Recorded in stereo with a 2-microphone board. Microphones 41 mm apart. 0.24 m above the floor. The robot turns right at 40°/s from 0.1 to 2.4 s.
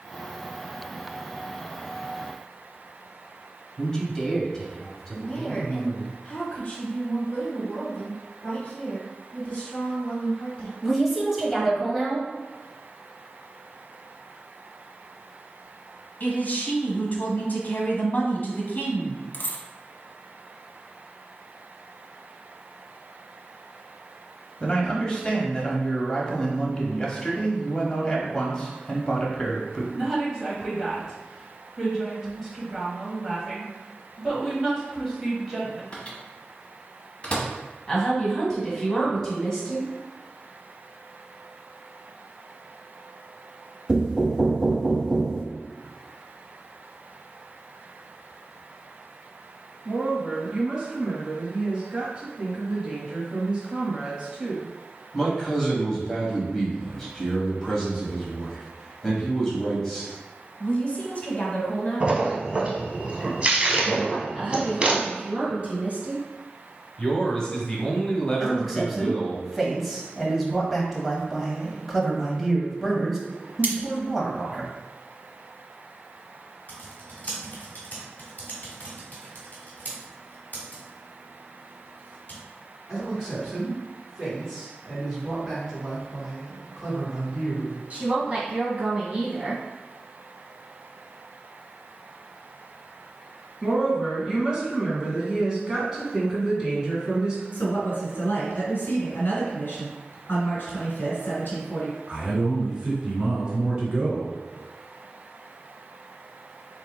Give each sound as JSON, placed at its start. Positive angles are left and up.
{"t": 3.8, "sound": "a man speaking", "side_deg": 15, "distance_m": 1.0}
{"t": 5.1, "sound": "a woman speaking", "side_deg": 30, "distance_m": 1.1}
{"t": 10.8, "sound": "a woman speaking", "side_deg": -10, "distance_m": 1.1}
{"t": 16.2, "sound": "a man speaking", "side_deg": 45, "distance_m": 1.4}
{"t": 19.3, "sound": "a dropped coin", "side_deg": 55, "distance_m": 0.6}
{"t": 24.6, "sound": "a man speaking", "side_deg": 20, "distance_m": 0.9}
{"t": 29.9, "sound": "a woman speaking", "side_deg": -15, "distance_m": 1.6}
{"t": 35.9, "sound": "a microwave", "side_deg": 25, "distance_m": 1.2}
{"t": 37.9, "sound": "a woman speaking", "side_deg": 10, "distance_m": 1.9}
{"t": 43.9, "sound": "knocking", "side_deg": -20, "distance_m": 0.7}
{"t": 49.9, "sound": "a woman speaking", "side_deg": -25, "distance_m": 1.2}
{"t": 55.1, "sound": "a man speaking", "side_deg": 10, "distance_m": 1.3}
{"t": 60.6, "sound": "a woman speaking", "side_deg": 35, "distance_m": 1.2}
{"t": 62.0, "sound": "a splash", "side_deg": -35, "distance_m": 1.8}
{"t": 64.3, "sound": "a woman speaking", "side_deg": -40, "distance_m": 1.8}
{"t": 67.0, "sound": "a man speaking", "side_deg": 20, "distance_m": 1.0}
{"t": 68.4, "sound": "a man speaking", "side_deg": -5, "distance_m": 1.0}
{"t": 73.6, "sound": "cutlery clinking", "side_deg": -50, "distance_m": 1.1}
{"t": 76.7, "sound": "typing on a keyboard", "side_deg": 35, "distance_m": 2.0}
{"t": 82.9, "sound": "a man speaking", "side_deg": -15, "distance_m": 2.0}
{"t": 87.9, "sound": "a woman speaking", "side_deg": -40, "distance_m": 1.4}
{"t": 93.6, "sound": "a woman speaking", "side_deg": -20, "distance_m": 1.8}
{"t": 97.5, "sound": "a woman speaking", "side_deg": 55, "distance_m": 1.7}
{"t": 102.1, "sound": "a man speaking", "side_deg": -25, "distance_m": 2.0}